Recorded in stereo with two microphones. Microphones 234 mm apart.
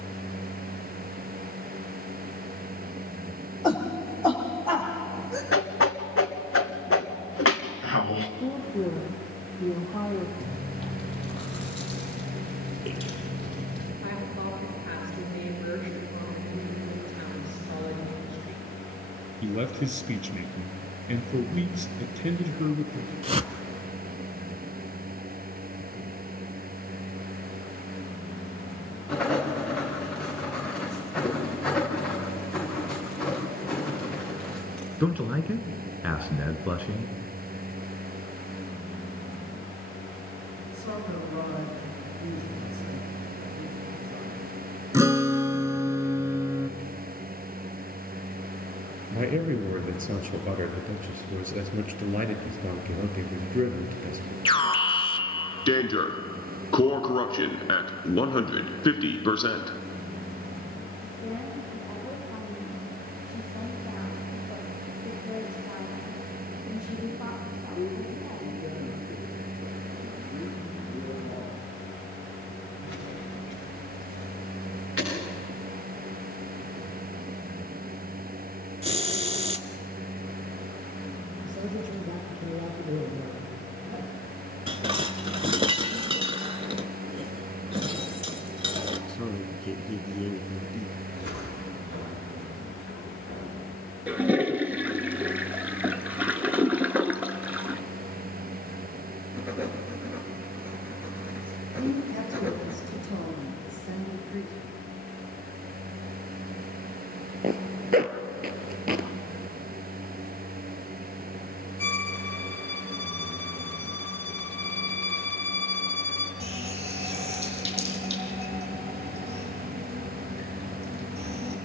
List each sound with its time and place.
3.6 s a shout: centre (ahead or behind), 5 m; by 5.4 s 15° right (ahead or behind), 6 m
5.5 s a whoosh: 70° left (ahead or behind), 1.5 m
8.4 s a woman speaking: 15° left (ahead or behind), 2.5 m
10.4 s chewing: 25° left (ahead or behind), 4.5 m
14.0 s a woman speaking: 55° right (ahead or behind), 9.5 m
19.4 s a man speaking: 35° right (ahead or behind), 1.8 m
23.2 s a whoosh: 25° right (ahead or behind), 0.8 m
29.1 s writing: 5° left (ahead or behind), 8.5 m
35.0 s a man speaking: 5° right (ahead or behind), 1.6 m
40.6 s a man speaking: 70° right (ahead or behind), 8.5 m
44.9 s a guitar: 15° right (ahead or behind), 0.8 m
49.1 s a man speaking: 35° right (ahead or behind), 2.5 m
54.5 s an alarm: 25° left (ahead or behind), 0.8 m
61.0 s a woman speaking: 5° right (ahead or behind), 5 m
67.5 s a man speaking: 45° right (ahead or behind), 8 m
72.8 s keys jangling: 65° right (ahead or behind), 9 m
78.8 s a hiss: 25° right (ahead or behind), 1.0 m
81.5 s a man speaking: 35° right (ahead or behind), 2.5 m
84.7 s dishes clattering: 25° right (ahead or behind), 1.0 m
89.1 s a man speaking: 5° left (ahead or behind), 1.0 m
91.0 s a cupboard door: 55° right (ahead or behind), 9 m
94.1 s a toilet flushing: 5° right (ahead or behind), 0.9 m
99.3 s writing: 10° right (ahead or behind), 2 m
101.8 s a woman speaking: 55° right (ahead or behind), 5.5 m
107.4 s a zipper: 40° right (ahead or behind), 1.3 m
111.8 s a violin: 60° left (ahead or behind), 1.2 m
116.4 s a running tap: 25° right (ahead or behind), 3 m